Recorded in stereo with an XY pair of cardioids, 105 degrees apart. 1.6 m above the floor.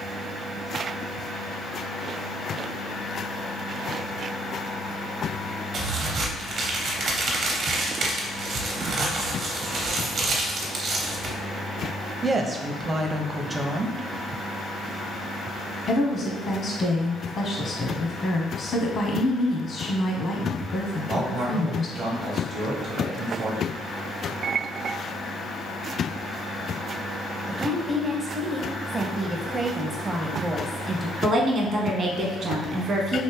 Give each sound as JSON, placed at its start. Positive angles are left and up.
{"t": 5.7, "sound": "a crack", "azimuth_deg": -60, "distance_m": 1.0}
{"t": 12.2, "sound": "a woman speaking", "azimuth_deg": -30, "distance_m": 0.7}
{"t": 15.9, "sound": "a woman speaking", "azimuth_deg": 45, "distance_m": 0.8}
{"t": 21.1, "sound": "a man speaking", "azimuth_deg": -60, "distance_m": 1.0}
{"t": 27.5, "sound": "a woman speaking", "azimuth_deg": -25, "distance_m": 0.6}
{"t": 31.2, "sound": "a woman speaking", "azimuth_deg": -50, "distance_m": 1.1}